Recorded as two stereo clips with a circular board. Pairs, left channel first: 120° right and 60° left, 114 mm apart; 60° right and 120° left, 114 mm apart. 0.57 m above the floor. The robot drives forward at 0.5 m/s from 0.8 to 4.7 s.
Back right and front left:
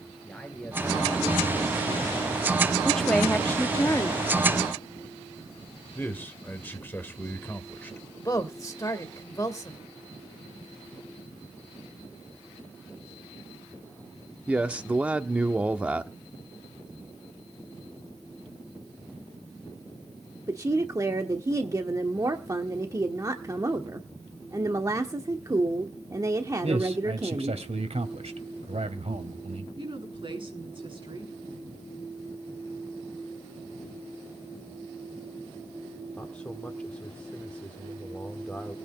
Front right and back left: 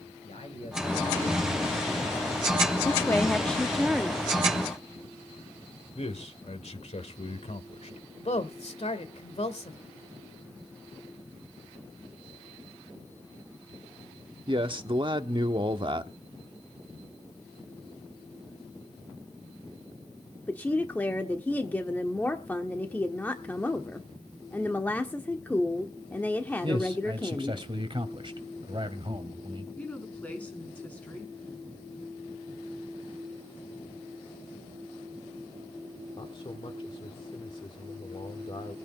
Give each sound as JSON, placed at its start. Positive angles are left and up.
{"t": 0.2, "sound": "a man speaking", "azimuth_deg": -35, "distance_m": 7.0}
{"t": 2.9, "sound": "a woman speaking", "azimuth_deg": -30, "distance_m": 0.6}
{"t": 6.0, "sound": "a man speaking", "azimuth_deg": -50, "distance_m": 1.8}
{"t": 8.2, "sound": "a woman speaking", "azimuth_deg": -60, "distance_m": 2.0}
{"t": 14.5, "sound": "a man speaking", "azimuth_deg": 135, "distance_m": 1.0}
{"t": 20.5, "sound": "a woman speaking", "azimuth_deg": 10, "distance_m": 1.3}
{"t": 26.6, "sound": "a man speaking", "azimuth_deg": 80, "distance_m": 2.5}
{"t": 29.8, "sound": "a woman speaking", "azimuth_deg": 20, "distance_m": 7.5}
{"t": 36.2, "sound": "a man speaking", "azimuth_deg": -45, "distance_m": 1.6}